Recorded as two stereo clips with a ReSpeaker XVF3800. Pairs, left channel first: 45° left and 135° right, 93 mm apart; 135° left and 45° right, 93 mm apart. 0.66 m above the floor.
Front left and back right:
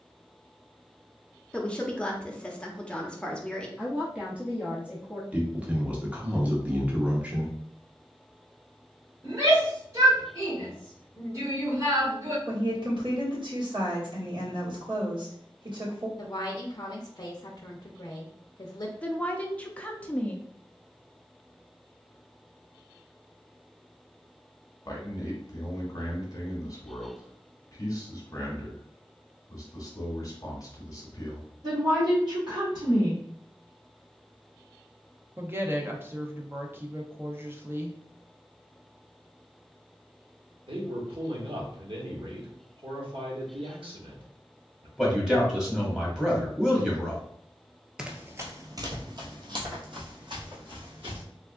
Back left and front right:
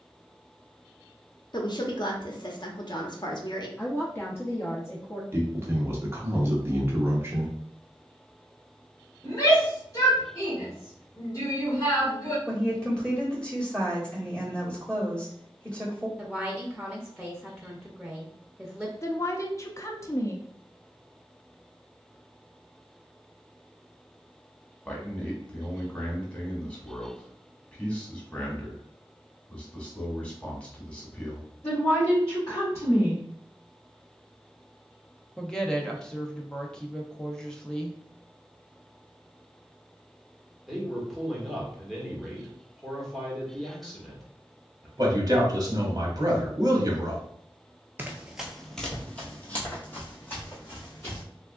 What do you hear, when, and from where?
1.5 s a woman speaking: 120° left, 0.8 m
3.8 s a woman speaking: 165° left, 0.8 m
5.3 s a man speaking: 75° right, 0.8 m
9.2 s a shout: 175° left, 1.9 m
12.5 s a woman speaking: 150° right, 1.7 m
16.2 s a woman speaking: 40° left, 0.6 m
19.0 s a woman speaking: 110° left, 0.6 m
24.9 s a man speaking: 65° left, 1.2 m
31.6 s a woman speaking: 165° right, 1.7 m
35.4 s a woman speaking: 150° right, 0.6 m
40.7 s a man speaking: 140° right, 1.3 m
45.0 s a man speaking: 50° right, 1.3 m
48.0 s running footsteps: 65° right, 0.6 m; by 51.2 s 160° right, 2.5 m